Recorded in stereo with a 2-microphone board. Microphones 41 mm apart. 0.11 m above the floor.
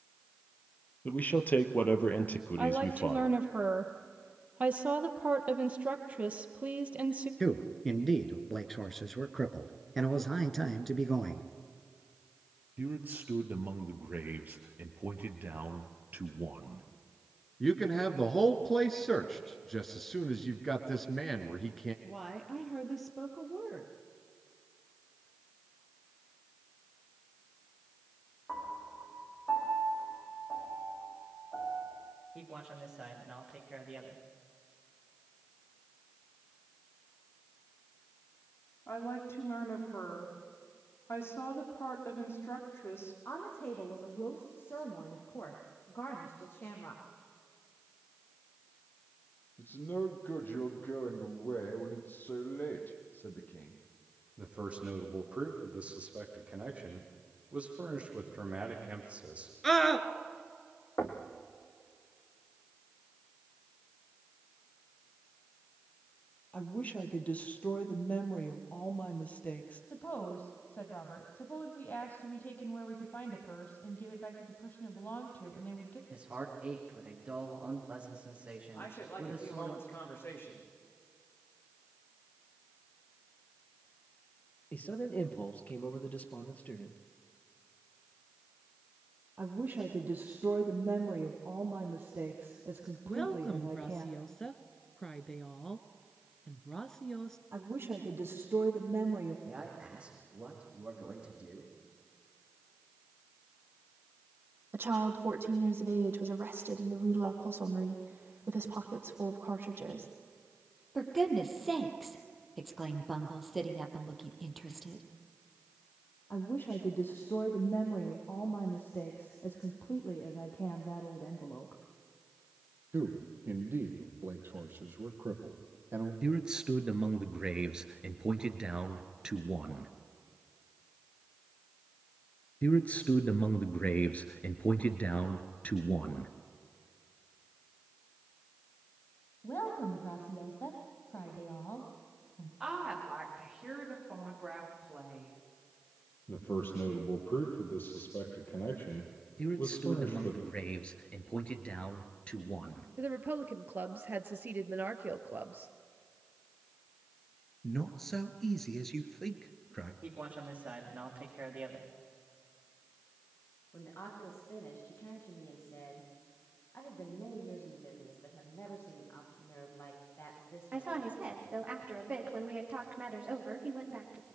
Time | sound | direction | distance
1.1 | a man speaking | 40° left (ahead or behind) | 2 m
2.6 | a woman speaking | 40° right (ahead or behind) | 2.5 m
7.4 | a man speaking | 5° left (ahead or behind) | 1.7 m
12.8 | a man speaking | 50° right (ahead or behind) | 2.5 m
17.6 | a man speaking | 5° left (ahead or behind) | 1.7 m
22.0 | a woman speaking | centre (ahead or behind) | 3 m
28.5 | a piano | 15° left (ahead or behind) | 8.5 m
32.4 | a man speaking | 15° right (ahead or behind) | 7 m
38.9 | a woman speaking | 75° left (ahead or behind) | 6 m
43.2 | a woman speaking | 70° left (ahead or behind) | 4.5 m
49.6 | a man speaking | 50° left (ahead or behind) | 4 m
54.4 | a man speaking | 30° right (ahead or behind) | 5 m
59.6 | a scream | 5° left (ahead or behind) | 1.7 m
61.0 | knocking | 65° left (ahead or behind) | 3 m
66.5 | a woman speaking | 35° left (ahead or behind) | 3 m
69.9 | a woman speaking | 50° left (ahead or behind) | 3.5 m
76.1 | a man speaking | 30° right (ahead or behind) | 7 m
78.7 | a man speaking | 65° left (ahead or behind) | 7 m
84.7 | a man speaking | 40° left (ahead or behind) | 2.5 m
89.4 | a woman speaking | 45° right (ahead or behind) | 3 m
93.0 | a woman speaking | 10° left (ahead or behind) | 1.3 m
97.5 | a woman speaking | 65° right (ahead or behind) | 3.5 m
99.5 | a man speaking | 25° right (ahead or behind) | 6 m
104.7 | a woman speaking | 65° right (ahead or behind) | 4.5 m
111.0 | a woman speaking | centre (ahead or behind) | 3 m
116.3 | a woman speaking | 55° left (ahead or behind) | 3 m
122.9 | a man speaking | 65° right (ahead or behind) | 4 m
126.2 | a man speaking | 20° right (ahead or behind) | 1.7 m
132.6 | a man speaking | 40° left (ahead or behind) | 1.3 m
139.4 | a woman speaking | 60° left (ahead or behind) | 4.5 m
142.6 | a woman speaking | 10° right (ahead or behind) | 8.5 m
146.3 | a man speaking | 60° left (ahead or behind) | 3.5 m
149.4 | a man speaking | 30° left (ahead or behind) | 2.5 m
153.0 | a woman speaking | 50° right (ahead or behind) | 1.8 m
157.6 | a man speaking | 5° left (ahead or behind) | 1.7 m
160.0 | a man speaking | 40° right (ahead or behind) | 7 m
163.7 | a woman speaking | 75° left (ahead or behind) | 9 m
170.7 | a woman speaking | 35° right (ahead or behind) | 6.5 m